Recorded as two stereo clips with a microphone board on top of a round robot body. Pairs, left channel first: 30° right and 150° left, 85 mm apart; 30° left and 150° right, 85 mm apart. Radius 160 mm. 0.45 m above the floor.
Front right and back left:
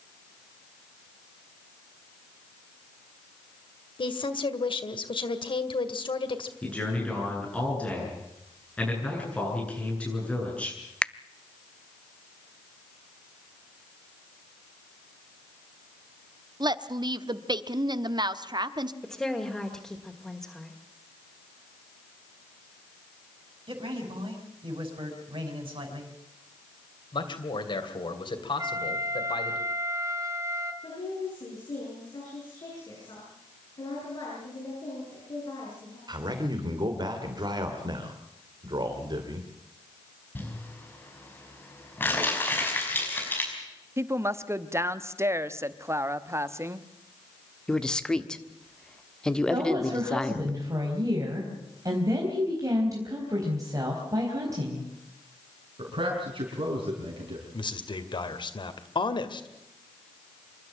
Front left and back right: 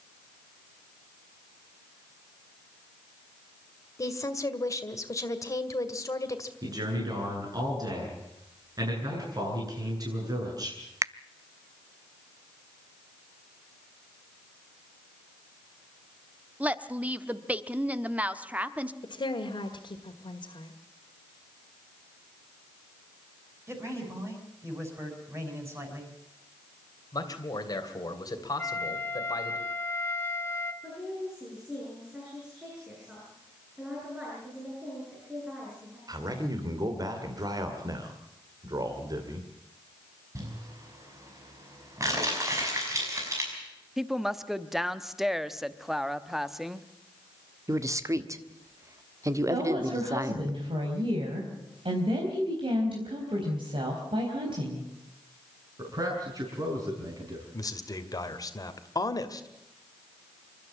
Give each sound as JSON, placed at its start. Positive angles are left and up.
{"t": 4.0, "sound": "a woman speaking", "azimuth_deg": -20, "distance_m": 2.0}
{"t": 6.6, "sound": "a man speaking", "azimuth_deg": -105, "distance_m": 9.0}
{"t": 11.0, "sound": "a finger snap", "azimuth_deg": -105, "distance_m": 0.7}
{"t": 16.6, "sound": "a woman speaking", "azimuth_deg": 140, "distance_m": 1.2}
{"t": 19.0, "sound": "a woman speaking", "azimuth_deg": 55, "distance_m": 2.0}
{"t": 23.7, "sound": "a man speaking", "azimuth_deg": 150, "distance_m": 6.0}
{"t": 27.1, "sound": "a man speaking", "azimuth_deg": -10, "distance_m": 3.0}
{"t": 28.6, "sound": "a flute", "azimuth_deg": 95, "distance_m": 1.4}
{"t": 30.8, "sound": "a woman speaking", "azimuth_deg": -70, "distance_m": 8.5}
{"t": 36.1, "sound": "a man speaking", "azimuth_deg": 175, "distance_m": 3.0}
{"t": 40.4, "sound": "crumpling", "azimuth_deg": -95, "distance_m": 6.0}
{"t": 44.0, "sound": "a woman speaking", "azimuth_deg": 125, "distance_m": 1.3}
{"t": 47.7, "sound": "a man speaking", "azimuth_deg": -110, "distance_m": 1.7}
{"t": 49.5, "sound": "a woman speaking", "azimuth_deg": -165, "distance_m": 4.0}
{"t": 55.8, "sound": "a man speaking", "azimuth_deg": 165, "distance_m": 5.5}
{"t": 57.5, "sound": "a man speaking", "azimuth_deg": -10, "distance_m": 2.0}